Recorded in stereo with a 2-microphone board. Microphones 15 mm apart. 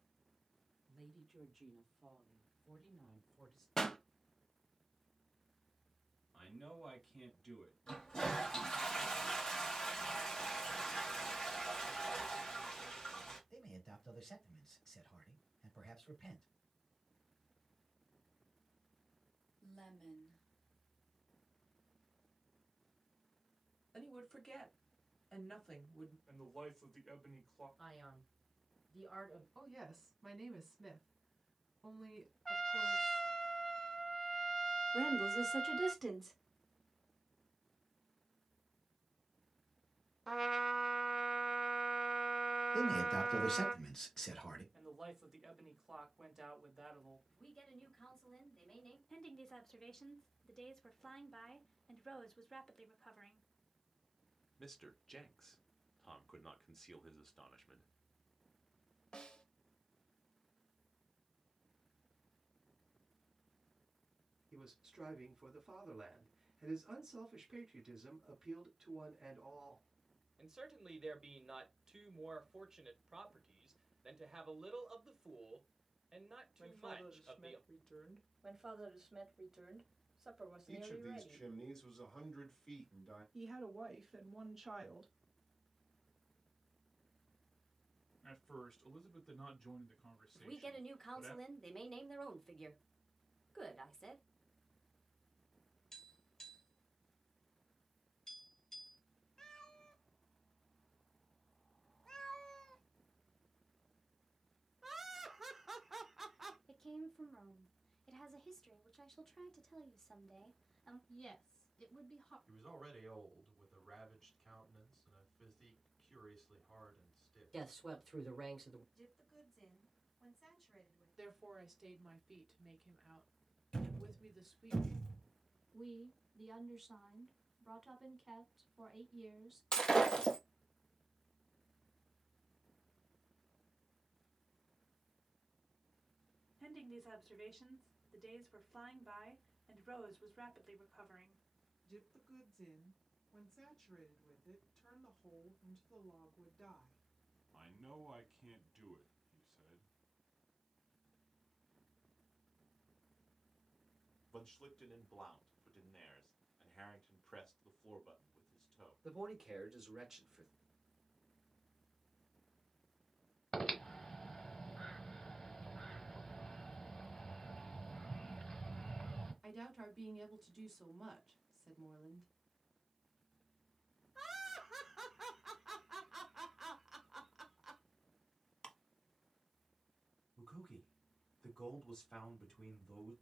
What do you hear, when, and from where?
0.9 s a woman speaking: 15° right (ahead or behind), 1.3 m; by 3.7 s 25° left (ahead or behind), 1.9 m
3.8 s a pop: 40° left (ahead or behind), 0.6 m
6.3 s a man speaking: centre (ahead or behind), 1.9 m
7.9 s a toilet flushing: 45° left (ahead or behind), 1.6 m
13.5 s a man speaking: 30° left (ahead or behind), 2.5 m
19.6 s a woman speaking: 45° left (ahead or behind), 2 m
23.9 s a woman speaking: 35° left (ahead or behind), 2.0 m
26.3 s a man speaking: 20° left (ahead or behind), 1.9 m
27.8 s a man speaking: 5° left (ahead or behind), 2.5 m
29.6 s a woman speaking: centre (ahead or behind), 1.8 m
32.5 s a trumpet: 35° left (ahead or behind), 0.7 m
34.9 s a woman speaking: centre (ahead or behind), 1.1 m
40.3 s a trumpet: 10° right (ahead or behind), 0.7 m
42.7 s a man speaking: 30° left (ahead or behind), 1.6 m
44.7 s a man speaking: 15° right (ahead or behind), 1.5 m
47.3 s a woman speaking: 50° left (ahead or behind), 2.5 m
49.1 s a woman speaking: 30° left (ahead or behind), 0.9 m
54.6 s a man speaking: 20° left (ahead or behind), 0.8 m
59.1 s a snare drum: 70° left (ahead or behind), 0.6 m
64.5 s a man speaking: 35° right (ahead or behind), 1.6 m
70.4 s a man speaking: 35° right (ahead or behind), 0.9 m
76.6 s a woman speaking: 40° left (ahead or behind), 1.0 m
78.4 s a woman speaking: 20° right (ahead or behind), 0.9 m
80.7 s a man speaking: 25° left (ahead or behind), 2 m
83.3 s a woman speaking: 15° right (ahead or behind), 1.5 m
88.2 s a man speaking: 35° left (ahead or behind), 2.5 m
90.3 s a woman speaking: 25° left (ahead or behind), 0.9 m
95.9 s tapping: 25° left (ahead or behind), 2 m
99.4 s a cat meowing: 40° left (ahead or behind), 0.6 m
104.8 s laughter: 20° right (ahead or behind), 0.8 m
106.7 s a woman speaking: 25° left (ahead or behind), 0.9 m
111.1 s a woman speaking: 60° left (ahead or behind), 2.0 m
112.5 s a man speaking: 30° left (ahead or behind), 1.9 m
117.5 s a man speaking: 10° left (ahead or behind), 1.3 m
118.9 s a woman speaking: 10° left (ahead or behind), 2.5 m
121.2 s a woman speaking: 15° right (ahead or behind), 1.1 m
123.7 s a thud: 45° left (ahead or behind), 1.0 m
125.7 s a woman speaking: 15° right (ahead or behind), 1.2 m
129.7 s breaking glass: 60° left (ahead or behind), 1.1 m
136.6 s a woman speaking: 10° right (ahead or behind), 1.4 m
141.8 s a woman speaking: 25° left (ahead or behind), 1.2 m
147.5 s a man speaking: 30° right (ahead or behind), 1.0 m
154.3 s a man speaking: 40° left (ahead or behind), 1.6 m
159.0 s a man speaking: 10° right (ahead or behind), 1.3 m
163.5 s breathing: 50° left (ahead or behind), 2.5 m
169.4 s a woman speaking: 5° left (ahead or behind), 1.6 m
174.2 s laughter: 20° right (ahead or behind), 0.9 m
178.6 s ticking: 60° left (ahead or behind), 0.9 m
180.4 s a man speaking: 30° left (ahead or behind), 1.9 m